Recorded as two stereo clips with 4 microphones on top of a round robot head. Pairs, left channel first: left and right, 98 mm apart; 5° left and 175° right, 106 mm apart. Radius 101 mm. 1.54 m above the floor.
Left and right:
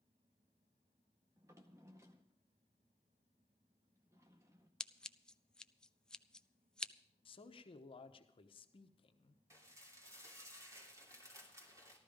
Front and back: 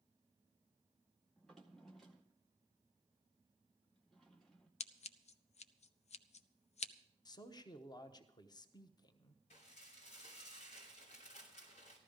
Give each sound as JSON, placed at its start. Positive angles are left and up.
{"t": 1.4, "sound": "a drawer", "azimuth_deg": -80, "distance_m": 0.6}
{"t": 4.8, "sound": "scissors", "azimuth_deg": 5, "distance_m": 0.7}
{"t": 7.2, "sound": "a man speaking", "azimuth_deg": 60, "distance_m": 1.0}
{"t": 9.5, "sound": "dishes clattering", "azimuth_deg": -30, "distance_m": 3.0}